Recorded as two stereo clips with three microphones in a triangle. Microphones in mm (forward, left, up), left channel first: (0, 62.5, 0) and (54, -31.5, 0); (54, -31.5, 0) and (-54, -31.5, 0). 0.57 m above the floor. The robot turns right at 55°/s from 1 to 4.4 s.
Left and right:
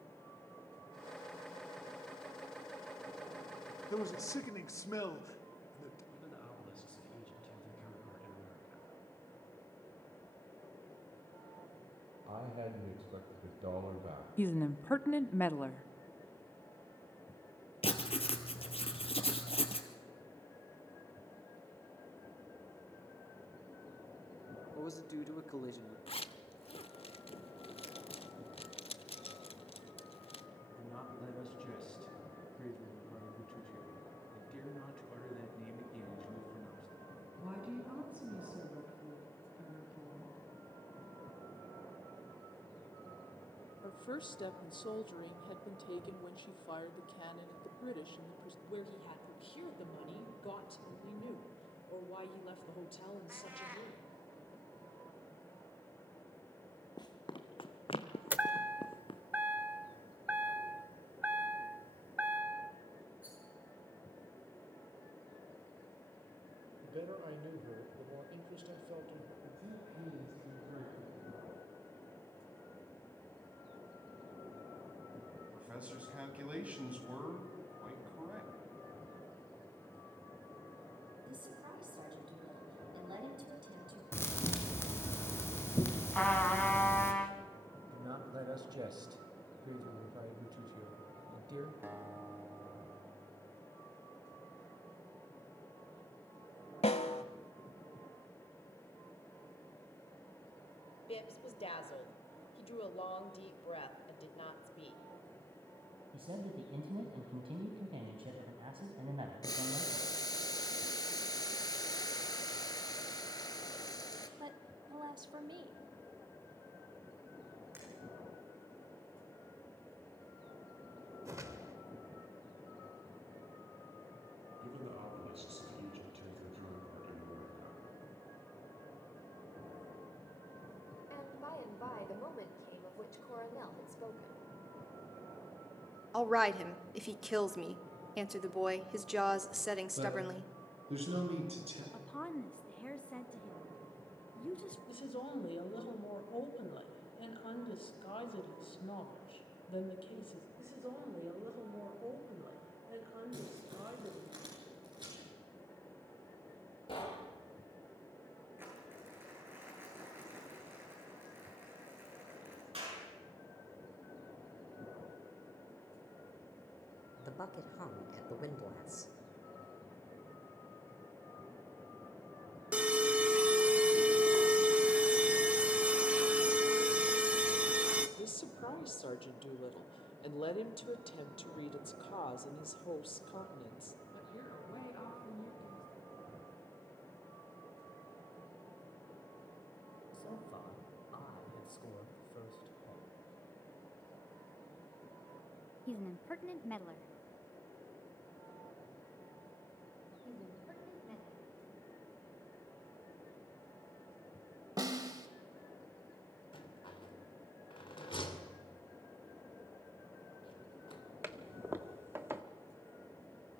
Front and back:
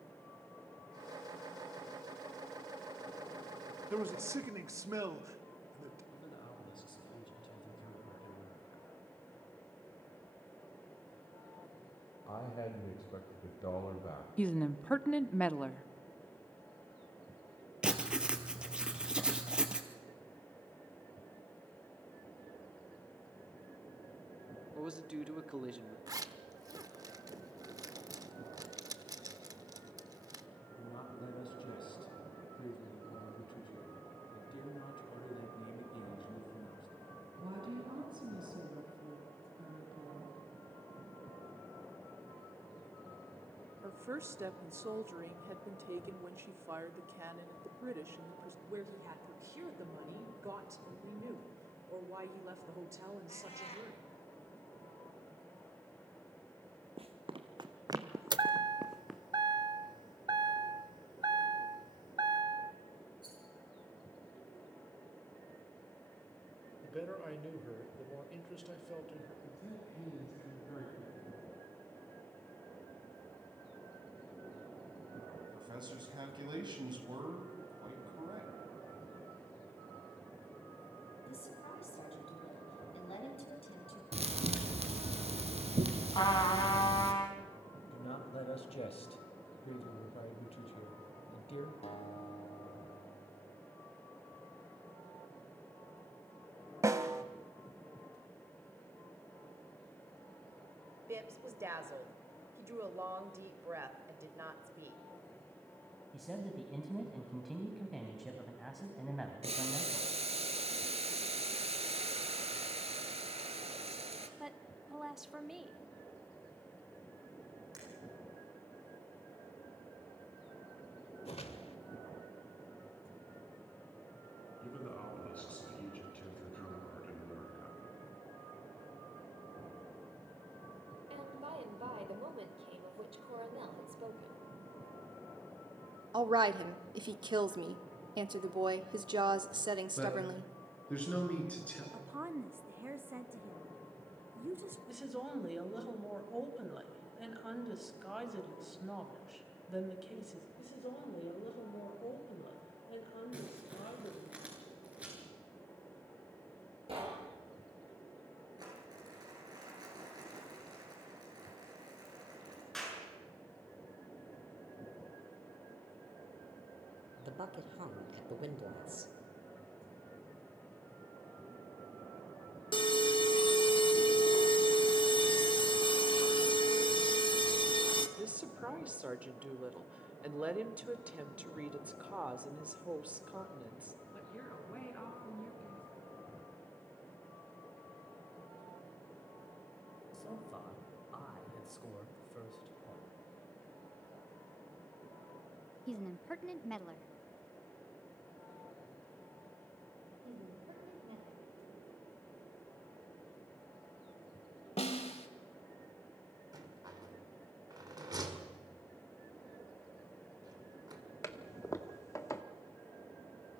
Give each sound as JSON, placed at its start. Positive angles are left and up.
{"t": 3.9, "sound": "a man speaking", "azimuth_deg": 120, "distance_m": 1.5}
{"t": 6.1, "sound": "a man speaking", "azimuth_deg": 40, "distance_m": 5.0}
{"t": 12.3, "sound": "a man speaking", "azimuth_deg": -50, "distance_m": 2.5}
{"t": 14.4, "sound": "a woman speaking", "azimuth_deg": 65, "distance_m": 0.6}
{"t": 17.8, "sound": "writing", "azimuth_deg": 100, "distance_m": 1.9}
{"t": 24.8, "sound": "a man speaking", "azimuth_deg": 110, "distance_m": 1.0}
{"t": 26.1, "sound": "a zipper", "azimuth_deg": 130, "distance_m": 0.8}
{"t": 30.8, "sound": "a man speaking", "azimuth_deg": 40, "distance_m": 4.0}
{"t": 37.4, "sound": "a woman speaking", "azimuth_deg": -135, "distance_m": 5.0}
{"t": 43.8, "sound": "a woman speaking", "azimuth_deg": 125, "distance_m": 1.1}
{"t": 48.6, "sound": "a woman speaking", "azimuth_deg": 125, "distance_m": 2.5}
{"t": 53.3, "sound": "a cat meowing", "azimuth_deg": 10, "distance_m": 2.5}
{"t": 57.0, "sound": "running footsteps", "azimuth_deg": 165, "distance_m": 1.5}
{"t": 58.3, "sound": "a chime", "azimuth_deg": -130, "distance_m": 0.7}
{"t": 63.2, "sound": "a rattle", "azimuth_deg": -135, "distance_m": 7.5}
{"t": 66.8, "sound": "a man speaking", "azimuth_deg": -85, "distance_m": 3.0}
{"t": 69.4, "sound": "a man speaking", "azimuth_deg": -60, "distance_m": 5.5}
{"t": 75.4, "sound": "a man speaking", "azimuth_deg": -135, "distance_m": 4.5}
{"t": 81.3, "sound": "a woman speaking", "azimuth_deg": -20, "distance_m": 5.5}
{"t": 84.1, "sound": "a thud", "azimuth_deg": -175, "distance_m": 2.5}
{"t": 86.1, "sound": "a trumpet", "azimuth_deg": 40, "distance_m": 3.0}
{"t": 87.9, "sound": "a man speaking", "azimuth_deg": -15, "distance_m": 2.5}
{"t": 91.8, "sound": "a guitar", "azimuth_deg": 10, "distance_m": 2.0}
{"t": 96.8, "sound": "a snare drum", "azimuth_deg": 120, "distance_m": 1.4}
{"t": 101.1, "sound": "a woman speaking", "azimuth_deg": 115, "distance_m": 2.0}
{"t": 106.1, "sound": "a man speaking", "azimuth_deg": -90, "distance_m": 3.0}
{"t": 109.4, "sound": "boiling", "azimuth_deg": 170, "distance_m": 1.9}
{"t": 114.4, "sound": "a woman speaking", "azimuth_deg": -95, "distance_m": 1.4}
{"t": 117.8, "sound": "breaking glass", "azimuth_deg": -130, "distance_m": 9.0}
{"t": 121.2, "sound": "a whoosh", "azimuth_deg": 0, "distance_m": 1.3}
{"t": 124.6, "sound": "a man speaking", "azimuth_deg": -75, "distance_m": 6.5}
{"t": 131.1, "sound": "a woman speaking", "azimuth_deg": 175, "distance_m": 2.5}
{"t": 136.1, "sound": "a woman speaking", "azimuth_deg": -150, "distance_m": 1.0}
{"t": 140.0, "sound": "a man speaking", "azimuth_deg": -75, "distance_m": 6.5}
{"t": 141.9, "sound": "a woman speaking", "azimuth_deg": 175, "distance_m": 1.1}
{"t": 144.9, "sound": "a woman speaking", "azimuth_deg": 90, "distance_m": 3.5}
{"t": 150.6, "sound": "a woman speaking", "azimuth_deg": 0, "distance_m": 3.0}
{"t": 153.3, "sound": "crumpling", "azimuth_deg": -100, "distance_m": 7.5}
{"t": 156.9, "sound": "knocking", "azimuth_deg": 155, "distance_m": 6.5}
{"t": 158.6, "sound": "crumpling", "azimuth_deg": -130, "distance_m": 7.5}
{"t": 162.7, "sound": "a clap", "azimuth_deg": -85, "distance_m": 8.0}
{"t": 167.2, "sound": "a man speaking", "azimuth_deg": 175, "distance_m": 1.7}
{"t": 172.7, "sound": "an alarm", "azimuth_deg": 15, "distance_m": 1.1}
{"t": 178.2, "sound": "a woman speaking", "azimuth_deg": 105, "distance_m": 1.6}
{"t": 184.1, "sound": "a woman speaking", "azimuth_deg": 75, "distance_m": 5.5}
{"t": 190.1, "sound": "a man speaking", "azimuth_deg": 85, "distance_m": 3.5}
{"t": 195.9, "sound": "a woman speaking", "azimuth_deg": 75, "distance_m": 0.6}
{"t": 200.2, "sound": "a woman speaking", "azimuth_deg": -160, "distance_m": 2.5}
{"t": 204.8, "sound": "a snare drum", "azimuth_deg": -5, "distance_m": 1.7}
{"t": 206.5, "sound": "a rattle", "azimuth_deg": 135, "distance_m": 2.5}
{"t": 211.2, "sound": "a toilet flushing", "azimuth_deg": -20, "distance_m": 1.3}